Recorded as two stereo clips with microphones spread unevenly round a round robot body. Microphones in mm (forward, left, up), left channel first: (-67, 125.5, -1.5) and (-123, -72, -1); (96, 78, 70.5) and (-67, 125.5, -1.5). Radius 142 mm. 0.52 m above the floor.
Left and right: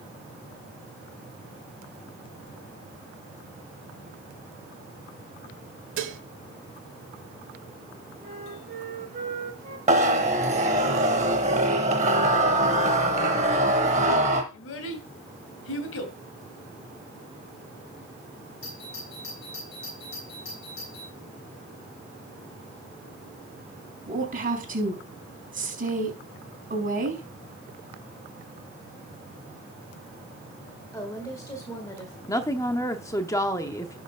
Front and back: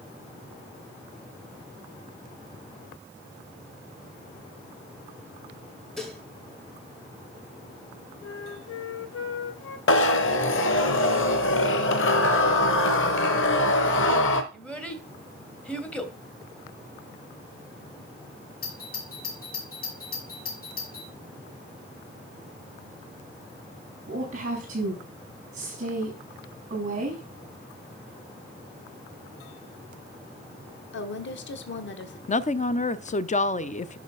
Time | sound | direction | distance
6.0 | dishes clattering | 115° right | 1.3 m
8.2 | a flute | 40° right | 0.9 m
9.9 | a zipper | 40° right | 0.8 m
14.5 | a child speaking | 75° left | 2.5 m
18.6 | a doorbell | 20° left | 5 m
24.1 | a woman speaking | 150° right | 5 m
30.9 | a woman speaking | straight ahead | 1.5 m
32.3 | a woman speaking | 25° left | 0.7 m